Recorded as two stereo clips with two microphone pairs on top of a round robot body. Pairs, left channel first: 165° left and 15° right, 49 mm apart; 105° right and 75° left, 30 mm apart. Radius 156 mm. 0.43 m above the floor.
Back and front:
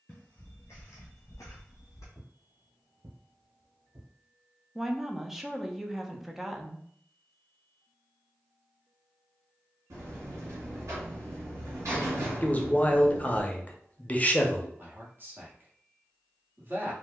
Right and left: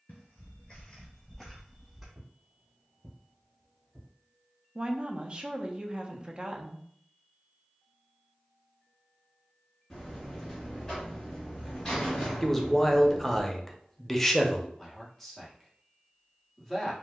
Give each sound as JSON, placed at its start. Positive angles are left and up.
{"t": 0.1, "sound": "footsteps", "azimuth_deg": -105, "distance_m": 0.5}
{"t": 2.1, "sound": "footsteps", "azimuth_deg": 110, "distance_m": 0.9}
{"t": 4.8, "sound": "a woman speaking", "azimuth_deg": 60, "distance_m": 0.7}
{"t": 9.9, "sound": "a buzzer", "azimuth_deg": -25, "distance_m": 1.7}
{"t": 12.4, "sound": "a man speaking", "azimuth_deg": -170, "distance_m": 0.8}
{"t": 14.8, "sound": "a man speaking", "azimuth_deg": -25, "distance_m": 1.4}